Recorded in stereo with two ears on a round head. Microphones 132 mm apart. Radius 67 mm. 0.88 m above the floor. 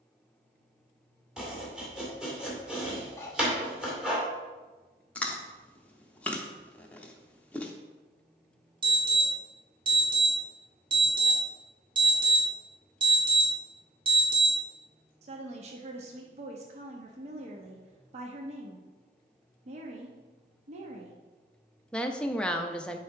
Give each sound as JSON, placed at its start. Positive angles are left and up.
{"t": 1.4, "sound": "chopping", "side_deg": -5, "distance_m": 2.0}
{"t": 3.2, "sound": "cutlery clinking", "side_deg": 20, "distance_m": 0.8}
{"t": 5.2, "sound": "chewing", "side_deg": 10, "distance_m": 0.7}
{"t": 8.8, "sound": "an alarm", "side_deg": -35, "distance_m": 2.0}
{"t": 15.2, "sound": "a woman speaking", "side_deg": -45, "distance_m": 0.9}
{"t": 21.9, "sound": "a woman speaking", "side_deg": 5, "distance_m": 0.5}